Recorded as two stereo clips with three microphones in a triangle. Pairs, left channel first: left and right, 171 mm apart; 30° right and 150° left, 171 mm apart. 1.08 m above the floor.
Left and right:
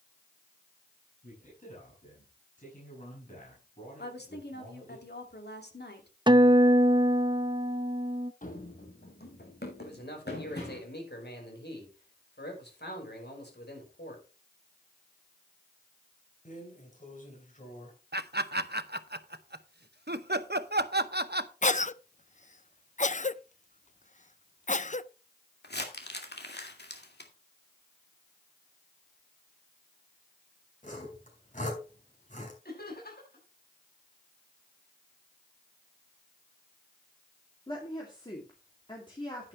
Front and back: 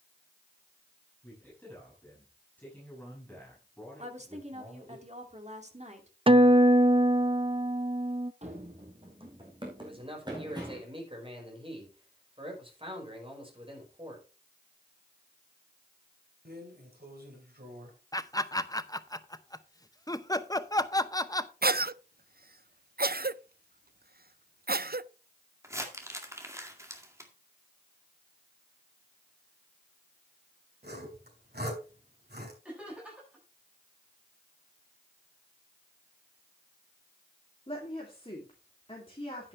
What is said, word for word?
We picked it up and, taking a run back, brought it. I was thinking of you at the opera last night. It was enough to irritate a meeker man than he, for it was foundering almost within the port. In and closing the drawer. Let me have soup and tea after.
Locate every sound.
1.2 s a man speaking: 50° left, 6.5 m
4.0 s a woman speaking: 100° left, 2.5 m
6.3 s a guitar: 150° right, 0.5 m
8.4 s running footsteps: 110° left, 1.9 m; by 10.8 s 85° left, 5 m
9.8 s a man speaking: 90° left, 5 m
16.4 s a drawer: 130° left, 2.5 m
18.1 s laughter: 100° right, 0.8 m
21.6 s a cough: 130° left, 0.5 m
25.6 s crumpling: 75° left, 2 m
30.8 s sawing: 130° left, 4.5 m
32.6 s laughter: 65° left, 7.5 m
37.7 s a woman speaking: 25° left, 2.5 m